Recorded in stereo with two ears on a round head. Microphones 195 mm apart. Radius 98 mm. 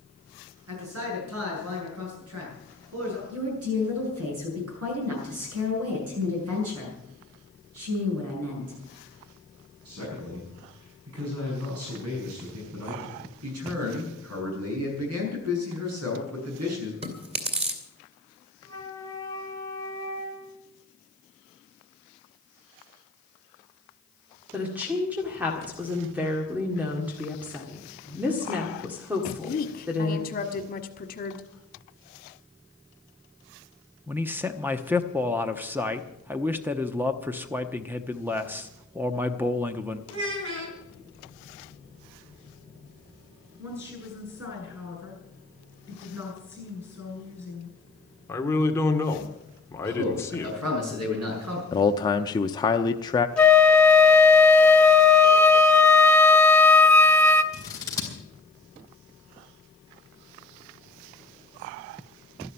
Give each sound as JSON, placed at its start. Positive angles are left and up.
{"t": 0.7, "sound": "a man speaking", "side_deg": -75, "distance_m": 7.5}
{"t": 3.3, "sound": "a woman speaking", "side_deg": -75, "distance_m": 7.5}
{"t": 9.8, "sound": "a man speaking", "side_deg": -75, "distance_m": 6.5}
{"t": 13.4, "sound": "a man speaking", "side_deg": -70, "distance_m": 6.5}
{"t": 17.0, "sound": "chewing", "side_deg": -30, "distance_m": 2.0}
{"t": 18.6, "sound": "a flute", "side_deg": 15, "distance_m": 2.0}
{"t": 24.5, "sound": "a woman speaking", "side_deg": -10, "distance_m": 1.8}
{"t": 29.2, "sound": "a woman speaking", "side_deg": 40, "distance_m": 1.4}
{"t": 34.1, "sound": "a man speaking", "side_deg": -10, "distance_m": 0.8}
{"t": 40.1, "sound": "a child speaking", "side_deg": -60, "distance_m": 4.5}
{"t": 43.6, "sound": "a woman speaking", "side_deg": -10, "distance_m": 9.0}
{"t": 48.3, "sound": "a man speaking", "side_deg": 10, "distance_m": 1.5}
{"t": 49.8, "sound": "a man speaking", "side_deg": -85, "distance_m": 7.0}
{"t": 51.7, "sound": "a man speaking", "side_deg": 20, "distance_m": 0.6}
{"t": 53.4, "sound": "a flute", "side_deg": 5, "distance_m": 1.2}
{"t": 57.5, "sound": "scissors", "side_deg": 15, "distance_m": 3.5}